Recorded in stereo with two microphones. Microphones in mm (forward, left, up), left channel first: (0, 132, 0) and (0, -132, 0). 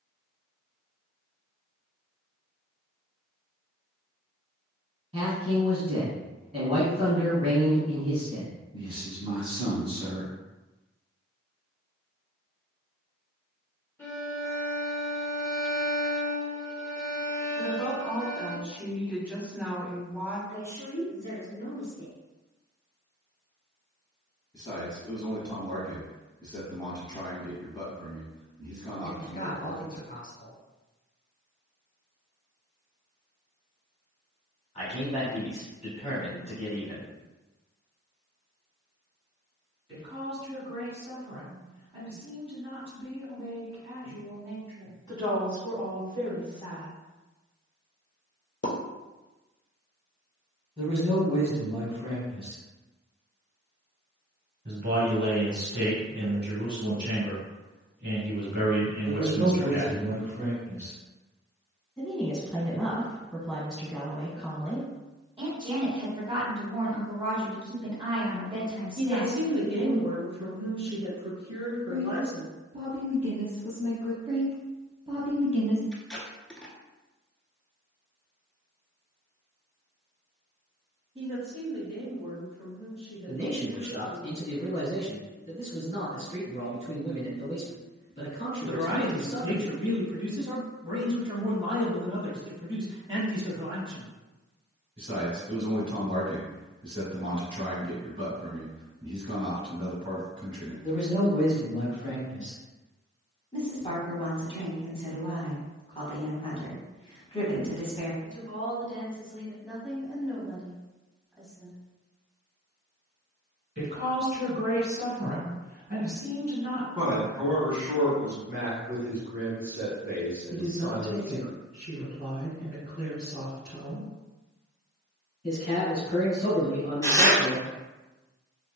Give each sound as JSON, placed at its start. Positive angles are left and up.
{"t": 5.1, "sound": "a man speaking", "side_deg": -25, "distance_m": 1.4}
{"t": 8.7, "sound": "a man speaking", "side_deg": -20, "distance_m": 1.7}
{"t": 14.0, "sound": "a violin", "side_deg": 10, "distance_m": 1.8}
{"t": 17.6, "sound": "a woman speaking", "side_deg": -5, "distance_m": 1.5}
{"t": 20.5, "sound": "a woman speaking", "side_deg": -30, "distance_m": 1.9}
{"t": 24.5, "sound": "a man speaking", "side_deg": 15, "distance_m": 1.0}
{"t": 29.0, "sound": "a man speaking", "side_deg": 40, "distance_m": 1.9}
{"t": 34.8, "sound": "a man speaking", "side_deg": 25, "distance_m": 1.6}
{"t": 39.9, "sound": "a woman speaking", "side_deg": -25, "distance_m": 1.7}
{"t": 45.1, "sound": "a woman speaking", "side_deg": 20, "distance_m": 1.9}
{"t": 48.6, "sound": "a pop", "side_deg": 50, "distance_m": 0.8}
{"t": 50.8, "sound": "a man speaking", "side_deg": -20, "distance_m": 1.1}
{"t": 54.6, "sound": "a man speaking", "side_deg": -35, "distance_m": 1.9}
{"t": 59.0, "sound": "a man speaking", "side_deg": 40, "distance_m": 1.3}
{"t": 62.0, "sound": "a woman speaking", "side_deg": 0, "distance_m": 1.3}
{"t": 65.4, "sound": "a woman speaking", "side_deg": -20, "distance_m": 1.4}
{"t": 69.0, "sound": "a woman speaking", "side_deg": -20, "distance_m": 1.3}
{"t": 71.9, "sound": "a woman speaking", "side_deg": -30, "distance_m": 1.2}
{"t": 74.3, "sound": "a woman speaking", "side_deg": -25, "distance_m": 1.0}
{"t": 75.9, "sound": "tape being pulled", "side_deg": 5, "distance_m": 0.7}
{"t": 81.2, "sound": "a woman speaking", "side_deg": -20, "distance_m": 1.2}
{"t": 83.3, "sound": "a man speaking", "side_deg": 35, "distance_m": 2.0}
{"t": 88.6, "sound": "a man speaking", "side_deg": -15, "distance_m": 1.0}
{"t": 95.0, "sound": "a man speaking", "side_deg": -35, "distance_m": 1.8}
{"t": 100.8, "sound": "a man speaking", "side_deg": -25, "distance_m": 1.4}
{"t": 103.5, "sound": "a woman speaking", "side_deg": 25, "distance_m": 1.2}
{"t": 108.2, "sound": "a woman speaking", "side_deg": 30, "distance_m": 1.7}
{"t": 109.6, "sound": "a woman speaking", "side_deg": 0, "distance_m": 1.2}
{"t": 113.8, "sound": "a woman speaking", "side_deg": -35, "distance_m": 1.9}
{"t": 117.0, "sound": "a man speaking", "side_deg": -15, "distance_m": 1.3}
{"t": 118.5, "sound": "a man speaking", "side_deg": 35, "distance_m": 1.4}
{"t": 120.5, "sound": "a woman speaking", "side_deg": 40, "distance_m": 2.0}
{"t": 125.4, "sound": "a man speaking", "side_deg": 30, "distance_m": 1.8}
{"t": 127.0, "sound": "tearing paper", "side_deg": 10, "distance_m": 0.9}